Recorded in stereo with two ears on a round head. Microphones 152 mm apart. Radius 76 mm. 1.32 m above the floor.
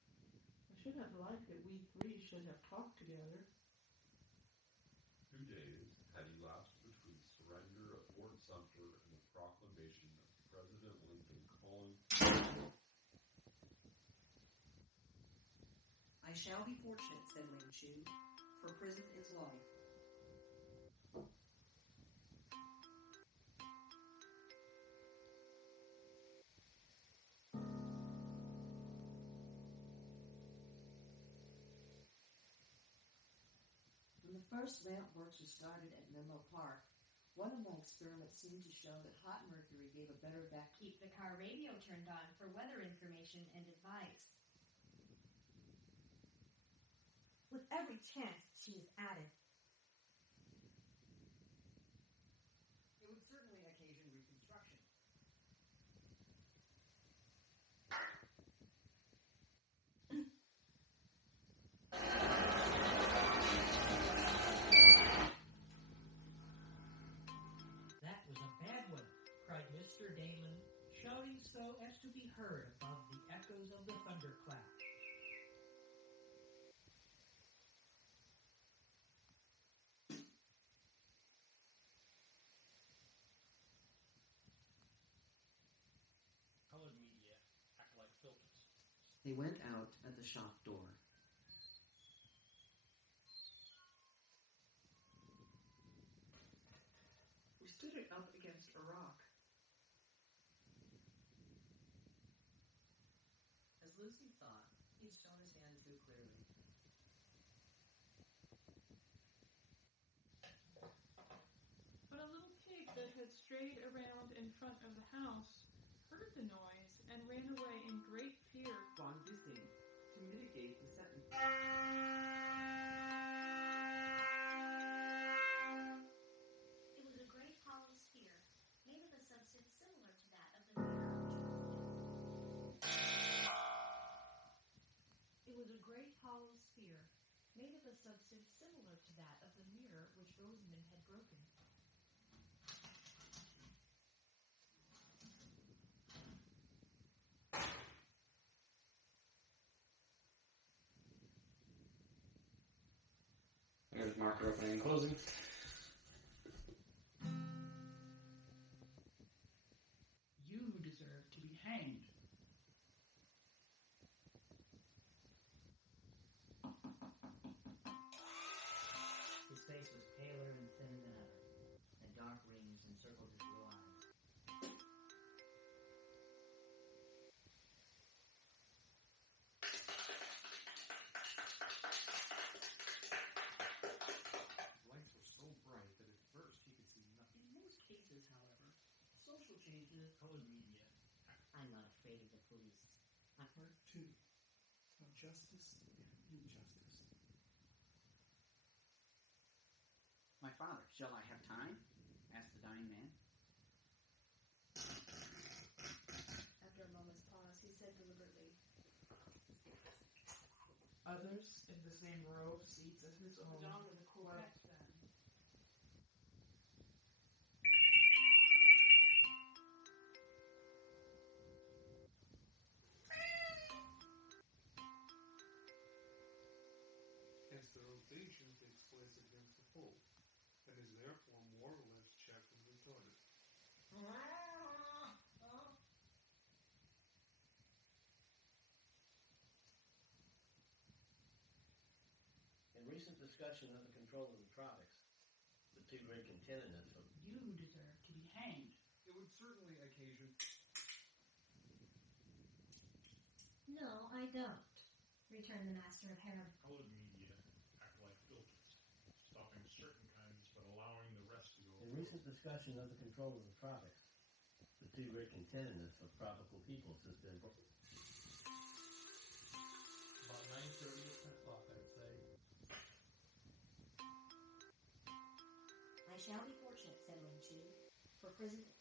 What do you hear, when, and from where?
0.7 s a woman speaking: 30° left (ahead or behind), 0.7 m
5.3 s a man speaking: 55° left (ahead or behind), 1.4 m
12.1 s a door slam: 40° right (ahead or behind), 1.2 m
16.2 s a woman speaking: 65° left (ahead or behind), 0.8 m
21.1 s knocking: 70° right (ahead or behind), 1.0 m
27.5 s a piano: 30° left (ahead or behind), 0.6 m
34.2 s a woman speaking: 65° left (ahead or behind), 0.7 m
40.7 s a woman speaking: 5° right (ahead or behind), 1.4 m
47.5 s a woman speaking: 20° left (ahead or behind), 0.8 m
53.0 s a man speaking: 20° left (ahead or behind), 1.0 m
57.9 s a clap: 70° right (ahead or behind), 0.8 m
60.1 s a giggle: 15° right (ahead or behind), 1.6 m
61.9 s an alarm: 25° right (ahead or behind), 1.4 m
65.4 s a microwave: 55° left (ahead or behind), 0.8 m
68.0 s a man speaking: 30° left (ahead or behind), 1.1 m
74.8 s a bird: 75° right (ahead or behind), 0.7 m
80.1 s a snare drum: 65° left (ahead or behind), 0.7 m
86.7 s a man speaking: 30° right (ahead or behind), 0.6 m
89.2 s a man speaking: 55° left (ahead or behind), 0.6 m
91.1 s a squeak: 10° left (ahead or behind), 0.6 m
97.6 s a woman speaking: 60° right (ahead or behind), 0.9 m
103.8 s a man speaking: 80° right, 1.0 m
110.4 s a toilet flushing: 35° right (ahead or behind), 1.0 m
112.1 s a woman speaking: 65° left (ahead or behind), 0.6 m
119.0 s a woman speaking: 40° right (ahead or behind), 0.6 m
121.3 s a flute: 15° right (ahead or behind), 1.6 m
127.0 s a woman speaking: 55° left (ahead or behind), 1.2 m
130.8 s a piano: 5° right (ahead or behind), 1.0 m
132.8 s an alarm: 25° right (ahead or behind), 0.6 m
135.5 s a woman speaking: 20° left (ahead or behind), 1.2 m
141.6 s a cupboard door: centre (ahead or behind), 1.1 m
147.5 s a gunshot: 15° left (ahead or behind), 0.8 m
153.9 s writing: 65° right (ahead or behind), 0.6 m
157.2 s a guitar: 20° right (ahead or behind), 1.9 m
160.4 s a woman speaking: 65° left (ahead or behind), 0.7 m
166.6 s tapping: 50° left (ahead or behind), 1.4 m
168.1 s a hair dryer: 40° left (ahead or behind), 0.7 m
169.5 s a man speaking: 70° right (ahead or behind), 0.7 m
174.6 s a snare drum: 35° left (ahead or behind), 1.3 m
179.6 s a clap: 60° left (ahead or behind), 0.7 m
184.8 s a man speaking: 15° right (ahead or behind), 0.8 m
187.3 s a man speaking: 40° left (ahead or behind), 1.1 m
190.2 s a man speaking: 55° left (ahead or behind), 0.6 m
191.5 s a woman speaking: 45° left (ahead or behind), 0.7 m
193.6 s a man speaking: 55° left (ahead or behind), 1.5 m
200.4 s a man speaking: 30° left (ahead or behind), 0.5 m
204.8 s a zipper: 20° right (ahead or behind), 0.6 m
206.6 s a woman speaking: 60° left (ahead or behind), 1.1 m
208.8 s chewing: 55° right (ahead or behind), 1.3 m
211.1 s a woman speaking: 75° left (ahead or behind), 1.0 m
213.5 s a woman speaking: 25° right (ahead or behind), 0.9 m
217.6 s an alarm: 65° left (ahead or behind), 0.8 m
222.8 s a cat meowing: 30° right (ahead or behind), 1.2 m
227.5 s a man speaking: 45° left (ahead or behind), 0.8 m
233.9 s crying: 40° left (ahead or behind), 0.5 m
242.7 s a man speaking: 60° left (ahead or behind), 1.4 m
247.1 s a woman speaking: 35° left (ahead or behind), 1.3 m
249.1 s a man speaking: 5° right (ahead or behind), 1.1 m
250.4 s crushing: 10° right (ahead or behind), 1.5 m
253.7 s a woman speaking: 50° right (ahead or behind), 1.1 m
256.6 s a man speaking: 45° right (ahead or behind), 1.1 m
261.8 s a man speaking: 20° left (ahead or behind), 1.3 m
267.6 s a running tap: 65° right (ahead or behind), 0.6 m
270.2 s a man speaking: 35° left (ahead or behind), 1.1 m
272.6 s keys jangling: 35° right (ahead or behind), 1.2 m
276.1 s a woman speaking: 5° left (ahead or behind), 0.7 m